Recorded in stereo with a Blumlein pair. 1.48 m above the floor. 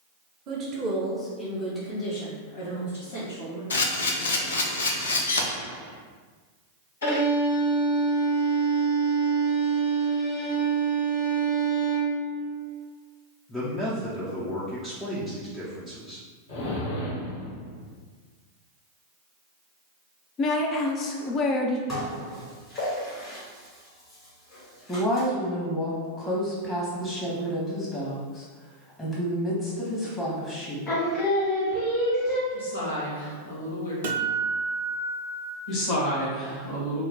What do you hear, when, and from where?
0.5 s a woman speaking: 35° right, 0.8 m; by 3.6 s 50° left, 1.4 m
3.7 s a camera shutter: 70° left, 0.5 m
7.0 s a violin: 65° left, 1.7 m
13.5 s a man speaking: 5° left, 0.6 m
16.5 s a whoosh: 50° left, 1.3 m
20.4 s a woman speaking: 30° left, 0.6 m
21.9 s dishes clattering: 25° left, 1.7 m
24.9 s a woman speaking: 15° left, 1.2 m
30.9 s singing: 30° left, 1.7 m
32.5 s a woman speaking: 70° left, 1.1 m
34.0 s a guitar: 55° right, 0.5 m
35.7 s a woman speaking: 40° left, 1.7 m